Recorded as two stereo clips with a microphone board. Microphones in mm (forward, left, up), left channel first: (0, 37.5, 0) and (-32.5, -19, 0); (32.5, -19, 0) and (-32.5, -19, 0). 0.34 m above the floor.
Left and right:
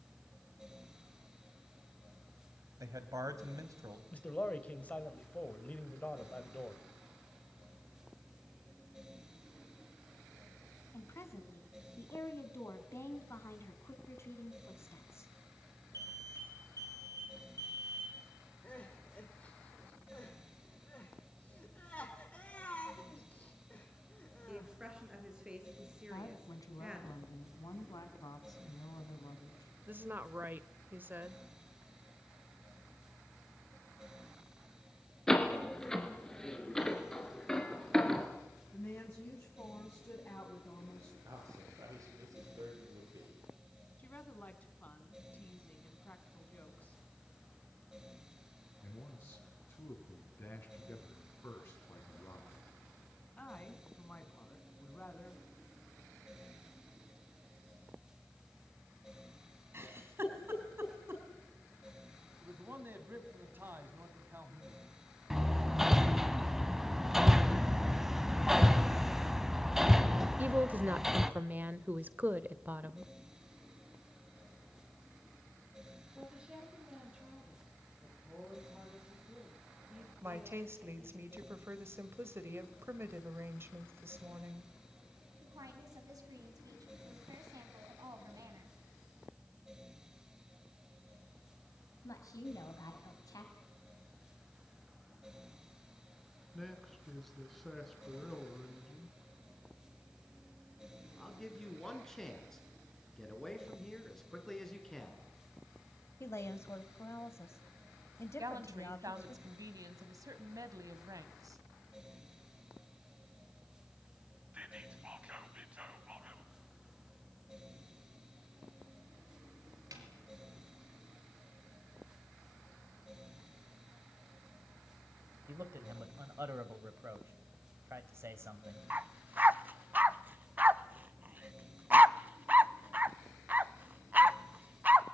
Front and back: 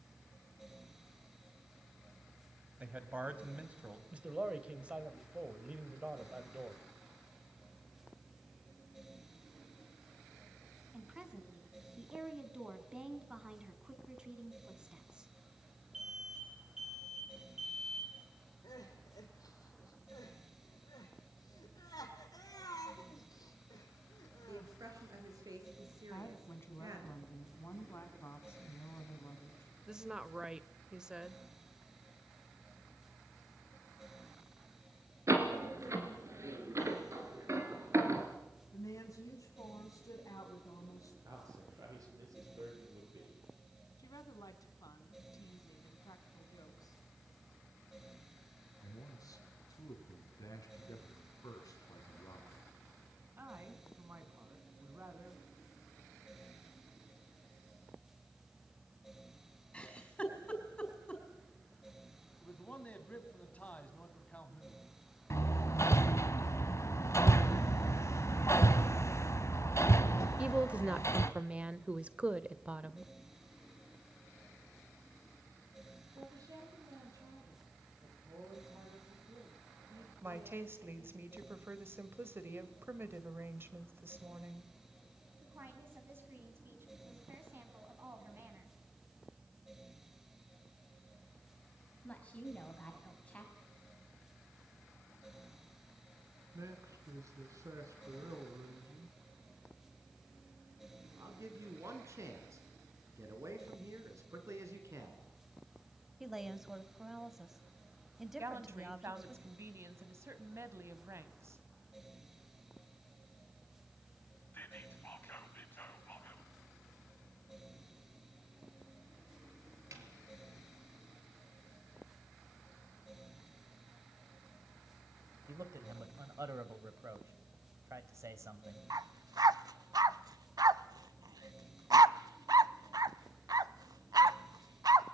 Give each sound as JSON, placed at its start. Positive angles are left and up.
{"t": 2.8, "sound": "a man speaking", "azimuth_deg": -115, "distance_m": 2.5}
{"t": 4.1, "sound": "a man speaking", "azimuth_deg": 120, "distance_m": 1.9}
{"t": 10.9, "sound": "a woman speaking", "azimuth_deg": 105, "distance_m": 3.0}
{"t": 15.9, "sound": "an alarm", "azimuth_deg": 100, "distance_m": 9.5}
{"t": 18.6, "sound": "crying", "azimuth_deg": -10, "distance_m": 4.0}
{"t": 24.5, "sound": "a woman speaking", "azimuth_deg": 160, "distance_m": 5.5}
{"t": 26.1, "sound": "a woman speaking", "azimuth_deg": 50, "distance_m": 3.5}
{"t": 29.9, "sound": "a woman speaking", "azimuth_deg": -110, "distance_m": 0.9}
{"t": 35.3, "sound": "a door slam", "azimuth_deg": 140, "distance_m": 3.5}
{"t": 38.7, "sound": "a woman speaking", "azimuth_deg": 15, "distance_m": 3.0}
{"t": 41.2, "sound": "a man speaking", "azimuth_deg": -155, "distance_m": 8.5}
{"t": 44.0, "sound": "a woman speaking", "azimuth_deg": 0, "distance_m": 2.5}
{"t": 48.8, "sound": "a man speaking", "azimuth_deg": 15, "distance_m": 3.5}
{"t": 53.4, "sound": "a man speaking", "azimuth_deg": 130, "distance_m": 3.0}
{"t": 59.7, "sound": "a giggle", "azimuth_deg": -70, "distance_m": 4.5}
{"t": 62.4, "sound": "a man speaking", "azimuth_deg": -65, "distance_m": 3.0}
{"t": 65.3, "sound": "hammering", "azimuth_deg": -35, "distance_m": 1.3}
{"t": 70.4, "sound": "a woman speaking", "azimuth_deg": -135, "distance_m": 0.9}
{"t": 76.1, "sound": "a woman speaking", "azimuth_deg": 160, "distance_m": 9.0}
{"t": 80.2, "sound": "a woman speaking", "azimuth_deg": -150, "distance_m": 1.9}
{"t": 85.4, "sound": "a woman speaking", "azimuth_deg": -130, "distance_m": 3.0}
{"t": 92.0, "sound": "a woman speaking", "azimuth_deg": 65, "distance_m": 2.5}
{"t": 96.5, "sound": "a man speaking", "azimuth_deg": 150, "distance_m": 3.5}
{"t": 101.2, "sound": "a man speaking", "azimuth_deg": 145, "distance_m": 4.0}
{"t": 106.2, "sound": "a woman speaking", "azimuth_deg": 95, "distance_m": 1.7}
{"t": 108.4, "sound": "a woman speaking", "azimuth_deg": -140, "distance_m": 1.8}
{"t": 114.5, "sound": "whispering", "azimuth_deg": -50, "distance_m": 2.5}
{"t": 119.9, "sound": "a snare drum", "azimuth_deg": -145, "distance_m": 4.5}
{"t": 125.5, "sound": "a man speaking", "azimuth_deg": -160, "distance_m": 1.8}
{"t": 128.9, "sound": "a dog barking", "azimuth_deg": 175, "distance_m": 0.6}